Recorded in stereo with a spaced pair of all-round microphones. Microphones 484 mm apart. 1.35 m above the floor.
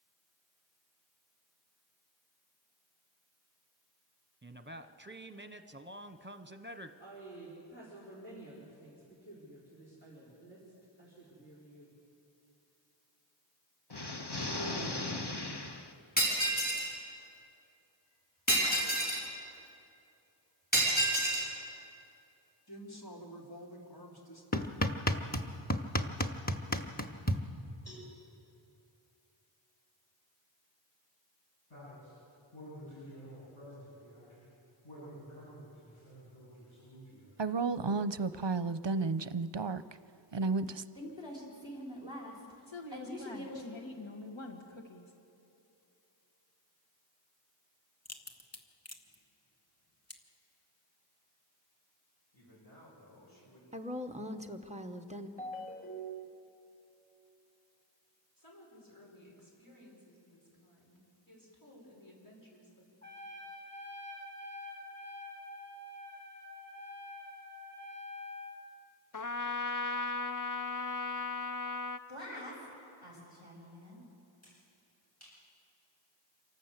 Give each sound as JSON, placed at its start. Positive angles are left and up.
{"t": 4.4, "sound": "a man speaking", "side_deg": -25, "distance_m": 0.8}
{"t": 7.0, "sound": "a woman speaking", "side_deg": 25, "distance_m": 4.5}
{"t": 13.9, "sound": "an explosion", "side_deg": 55, "distance_m": 1.2}
{"t": 16.2, "sound": "breaking glass", "side_deg": 20, "distance_m": 5.0}
{"t": 22.7, "sound": "a woman speaking", "side_deg": 50, "distance_m": 3.0}
{"t": 24.5, "sound": "hammering", "side_deg": 20, "distance_m": 0.9}
{"t": 27.9, "sound": "a cowbell", "side_deg": 60, "distance_m": 6.0}
{"t": 31.7, "sound": "a man speaking", "side_deg": 90, "distance_m": 10.0}
{"t": 37.4, "sound": "a woman speaking", "side_deg": -65, "distance_m": 0.5}
{"t": 41.0, "sound": "a woman speaking", "side_deg": -10, "distance_m": 3.5}
{"t": 42.7, "sound": "a woman speaking", "side_deg": 70, "distance_m": 1.7}
{"t": 48.0, "sound": "a crack", "side_deg": 30, "distance_m": 1.1}
{"t": 52.3, "sound": "a man speaking", "side_deg": 50, "distance_m": 6.5}
{"t": 53.7, "sound": "a woman speaking", "side_deg": -15, "distance_m": 0.9}
{"t": 55.4, "sound": "a ringtone", "side_deg": 15, "distance_m": 2.5}
{"t": 58.4, "sound": "a woman speaking", "side_deg": 45, "distance_m": 5.0}
{"t": 63.0, "sound": "a trumpet", "side_deg": -25, "distance_m": 4.0}
{"t": 69.1, "sound": "a trumpet", "side_deg": 40, "distance_m": 0.5}
{"t": 72.1, "sound": "a woman speaking", "side_deg": 70, "distance_m": 6.5}
{"t": 74.4, "sound": "a finger snap", "side_deg": 30, "distance_m": 8.0}